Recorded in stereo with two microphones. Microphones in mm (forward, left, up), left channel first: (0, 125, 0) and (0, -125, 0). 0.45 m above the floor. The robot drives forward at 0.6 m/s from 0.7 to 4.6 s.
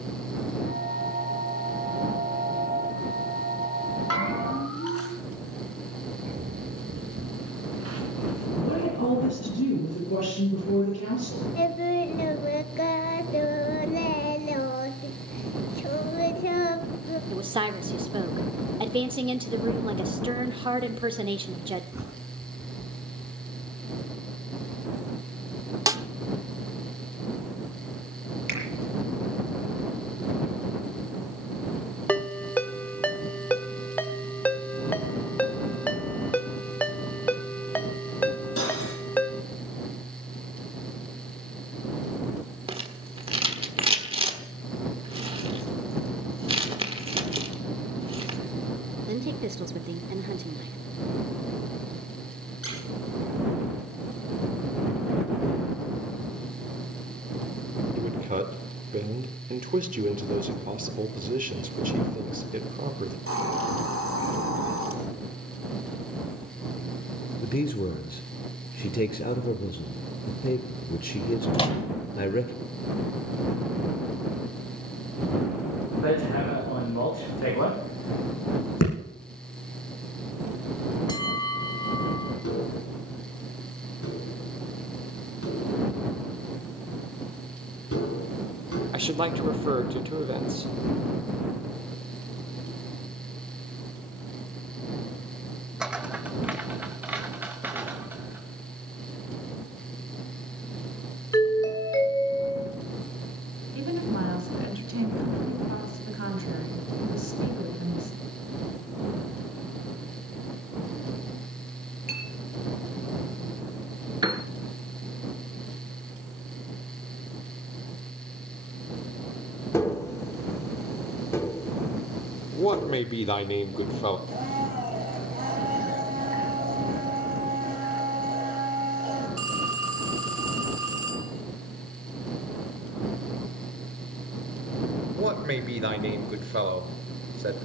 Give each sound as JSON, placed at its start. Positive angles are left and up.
{"t": 4.1, "sound": "a bell", "side_deg": 75, "distance_m": 5.0}
{"t": 6.3, "sound": "footsteps", "side_deg": -30, "distance_m": 2.0}
{"t": 8.6, "sound": "a woman speaking", "side_deg": 80, "distance_m": 9.0}
{"t": 11.6, "sound": "singing", "side_deg": 40, "distance_m": 0.8}
{"t": 17.3, "sound": "a woman speaking", "side_deg": -20, "distance_m": 0.9}
{"t": 21.9, "sound": "a bird", "side_deg": -10, "distance_m": 4.5}
{"t": 25.9, "sound": "a snare drum", "side_deg": -15, "distance_m": 0.5}
{"t": 28.5, "sound": "a finger snap", "side_deg": -40, "distance_m": 7.0}
{"t": 32.1, "sound": "a ringtone", "side_deg": 5, "distance_m": 0.8}
{"t": 38.6, "sound": "cutlery clinking", "side_deg": 65, "distance_m": 7.5}
{"t": 42.7, "sound": "a rattle", "side_deg": -20, "distance_m": 1.4}
{"t": 49.1, "sound": "a woman speaking", "side_deg": -40, "distance_m": 0.9}
{"t": 52.6, "sound": "a squeak", "side_deg": 65, "distance_m": 8.5}
{"t": 58.0, "sound": "a man speaking", "side_deg": -35, "distance_m": 1.5}
{"t": 63.3, "sound": "a hiss", "side_deg": -65, "distance_m": 2.5}
{"t": 67.4, "sound": "a man speaking", "side_deg": 35, "distance_m": 1.0}
{"t": 71.5, "sound": "a microwave", "side_deg": 20, "distance_m": 1.6}
{"t": 76.0, "sound": "hammering", "side_deg": 85, "distance_m": 8.0}
{"t": 81.1, "sound": "a bell", "side_deg": 15, "distance_m": 1.7}
{"t": 82.4, "sound": "tapping", "side_deg": 65, "distance_m": 3.0}
{"t": 88.9, "sound": "a man speaking", "side_deg": -20, "distance_m": 1.0}
{"t": 95.8, "sound": "footsteps", "side_deg": -5, "distance_m": 0.9}
{"t": 101.3, "sound": "a doorbell", "side_deg": 15, "distance_m": 1.8}
{"t": 103.8, "sound": "a woman speaking", "side_deg": -70, "distance_m": 3.0}
{"t": 112.1, "sound": "a clink", "side_deg": -35, "distance_m": 4.5}
{"t": 114.2, "sound": "a piano", "side_deg": -20, "distance_m": 1.2}
{"t": 119.7, "sound": "tapping", "side_deg": 10, "distance_m": 0.5}
{"t": 122.5, "sound": "a man speaking", "side_deg": 25, "distance_m": 1.0}
{"t": 124.3, "sound": "a blender", "side_deg": -35, "distance_m": 4.0}
{"t": 129.4, "sound": "a phone ringing", "side_deg": 70, "distance_m": 3.0}
{"t": 135.2, "sound": "a man speaking", "side_deg": -50, "distance_m": 1.7}